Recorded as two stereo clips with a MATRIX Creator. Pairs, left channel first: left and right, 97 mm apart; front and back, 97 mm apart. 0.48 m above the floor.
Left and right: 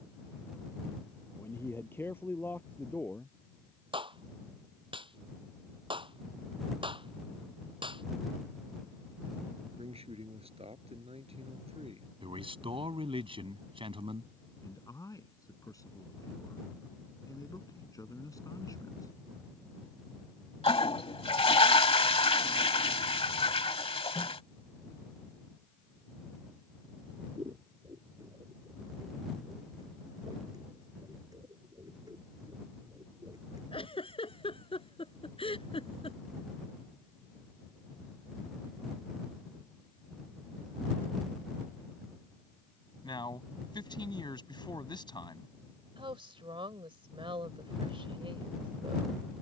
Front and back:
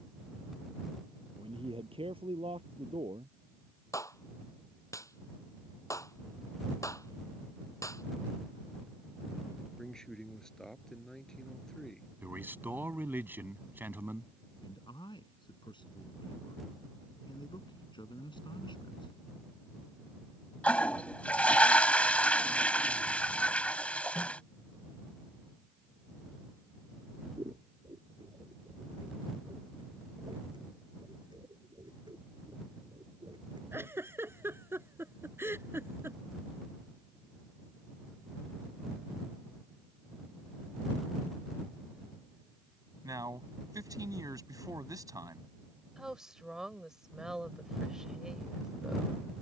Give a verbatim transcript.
When he had carefully locked the door, spring shooting was stopped in nineteen oh three. To restore religion, gentlemen. And I, said Percival the Poor, and they looked at each other in astonishment. Now, fifteen years before this time. How strong the smell of the fresh hay is, though.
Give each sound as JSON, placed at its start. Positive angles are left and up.
{"t": 1.4, "sound": "a man speaking", "azimuth_deg": 155}
{"t": 3.9, "sound": "a clap", "azimuth_deg": -60}
{"t": 9.8, "sound": "a man speaking", "azimuth_deg": -85}
{"t": 12.2, "sound": "a man speaking", "azimuth_deg": -110}
{"t": 14.6, "sound": "a man speaking", "azimuth_deg": 35}
{"t": 20.6, "sound": "a toilet flushing", "azimuth_deg": 75}
{"t": 27.4, "sound": "scissors", "azimuth_deg": -140}
{"t": 33.7, "sound": "a giggle", "azimuth_deg": 115}
{"t": 43.0, "sound": "a man speaking", "azimuth_deg": 130}
{"t": 46.0, "sound": "a woman speaking", "azimuth_deg": -95}